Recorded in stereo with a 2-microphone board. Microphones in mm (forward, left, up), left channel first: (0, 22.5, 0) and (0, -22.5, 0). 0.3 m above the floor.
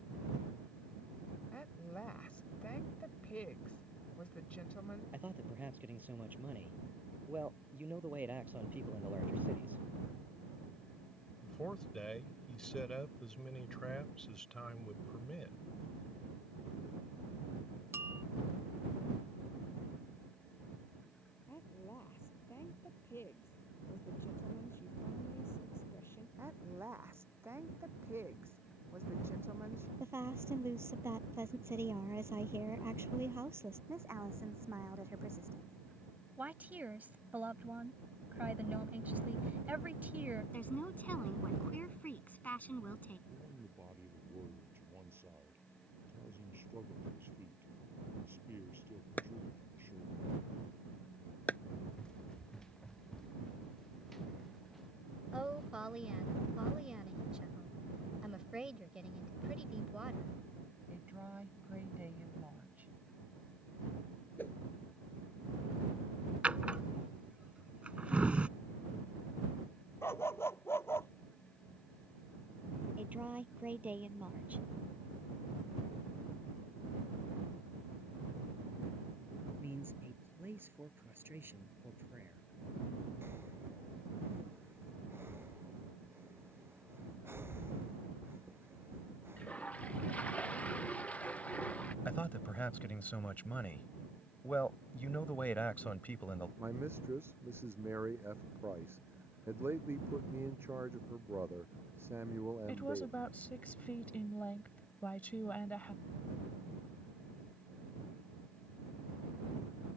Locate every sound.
1.5 s a woman speaking: 35° left (ahead or behind)
5.1 s a man speaking: 40° right (ahead or behind)
11.4 s a man speaking: 15° left (ahead or behind)
17.9 s a bell: 80° right
21.5 s a woman speaking: 70° left (ahead or behind)
26.4 s a woman speaking: 70° right (ahead or behind)
30.0 s a woman speaking: 80° right
33.9 s a woman speaking: 85° right
36.4 s a woman speaking: 45° right (ahead or behind)
40.5 s a woman speaking: 40° left (ahead or behind)
43.3 s a man speaking: 70° right (ahead or behind)
49.2 s chopping: 35° left (ahead or behind)
51.9 s running footsteps: 20° left (ahead or behind); by 56.3 s 5° right (ahead or behind)
55.3 s a woman speaking: 20° right (ahead or behind)
60.9 s a woman speaking: 45° right (ahead or behind)
64.4 s a whoosh: 50° left (ahead or behind)
66.4 s a drawer: 30° right (ahead or behind)
70.0 s a dog barking: 85° left
73.0 s a woman speaking: 40° right (ahead or behind)
79.6 s a man speaking: 60° right (ahead or behind)
83.2 s breathing: 70° right (ahead or behind)
89.4 s a toilet flushing: 35° left (ahead or behind)
92.0 s a man speaking: 40° left (ahead or behind)
96.6 s a man speaking: 70° right (ahead or behind)
102.7 s a woman speaking: 40° left (ahead or behind)